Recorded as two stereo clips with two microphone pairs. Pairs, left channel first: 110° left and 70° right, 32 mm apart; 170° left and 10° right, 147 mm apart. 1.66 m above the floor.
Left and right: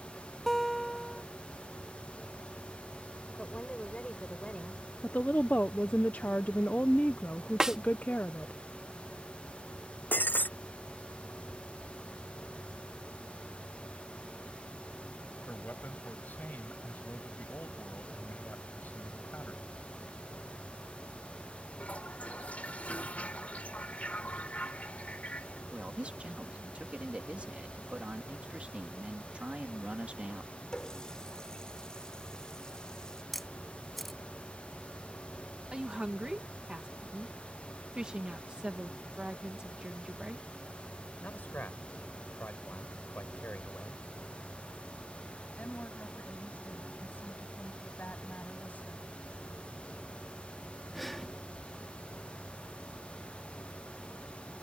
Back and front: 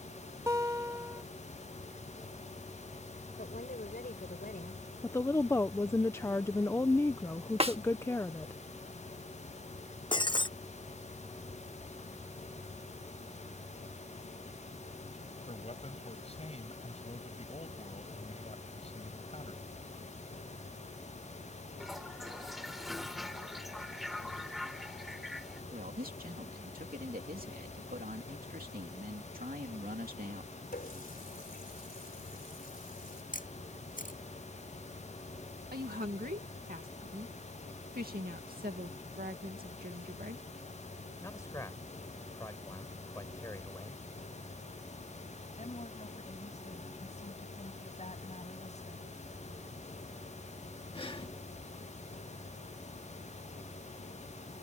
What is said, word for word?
But when they were ready for the wedding... But the little boat was in the charge of an old Negro who took good care of it. Her weapons were the same as those of the old world and made out of the same pattern. Well, this gentleman took it into his head to put on extra steam and try and run us down. Are you hungry? Asked Putney, fishing out several fragments of gingerbread. Not a scrap, cried one, quite carried away. And more aggressive than used to, and seemed to think that that matter was settled.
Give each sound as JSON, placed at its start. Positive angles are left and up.
{"t": 0.5, "sound": "a guitar", "azimuth_deg": 25}
{"t": 3.4, "sound": "a woman speaking", "azimuth_deg": 160}
{"t": 5.0, "sound": "a woman speaking", "azimuth_deg": 95}
{"t": 7.6, "sound": "a snare drum", "azimuth_deg": -10}
{"t": 10.1, "sound": "breaking glass", "azimuth_deg": 110}
{"t": 15.4, "sound": "a man speaking", "azimuth_deg": 125}
{"t": 21.8, "sound": "a toilet flushing", "azimuth_deg": 75}
{"t": 25.7, "sound": "a man speaking", "azimuth_deg": -25}
{"t": 30.7, "sound": "a running tap", "azimuth_deg": 175}
{"t": 33.3, "sound": "a camera shutter", "azimuth_deg": -165}
{"t": 35.7, "sound": "a woman speaking", "azimuth_deg": -10}
{"t": 41.2, "sound": "a man speaking", "azimuth_deg": 100}
{"t": 45.6, "sound": "a woman speaking", "azimuth_deg": 130}
{"t": 50.9, "sound": "breathing", "azimuth_deg": -165}